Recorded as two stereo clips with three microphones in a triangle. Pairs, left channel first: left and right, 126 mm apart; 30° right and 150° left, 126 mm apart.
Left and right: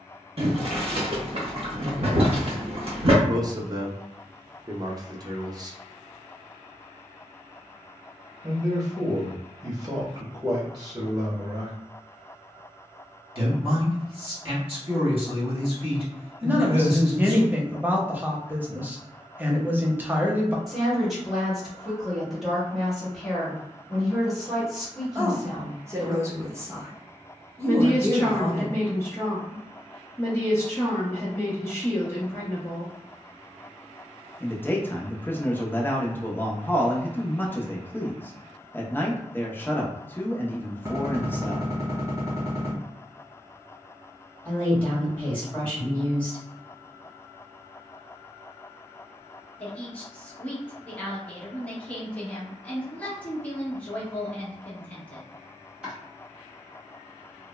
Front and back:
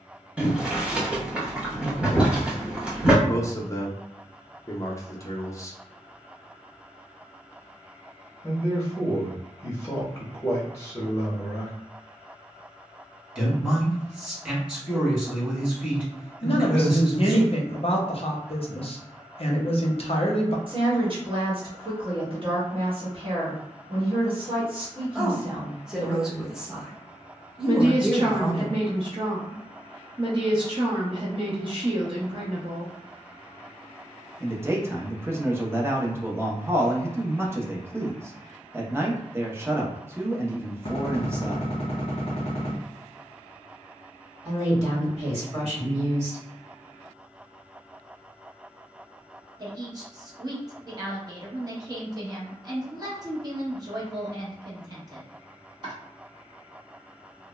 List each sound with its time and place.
0.4 s boiling: 130° right, 0.8 m
3.2 s a man speaking: 70° right, 0.6 m
8.4 s a man speaking: 75° right, 1.1 m
13.3 s a man speaking: 130° right, 1.4 m
16.4 s a woman speaking: 15° right, 0.6 m
20.7 s a woman speaking: straight behind, 1.4 m
25.1 s a woman speaking: 130° right, 1.0 m
27.7 s a woman speaking: 150° left, 0.7 m
34.4 s a man speaking: 130° left, 0.5 m
40.9 s a gunshot: 40° right, 1.0 m
44.5 s a woman speaking: 165° left, 1.6 m
49.6 s a woman speaking: 160° left, 1.0 m
55.8 s chopping: 170° right, 1.5 m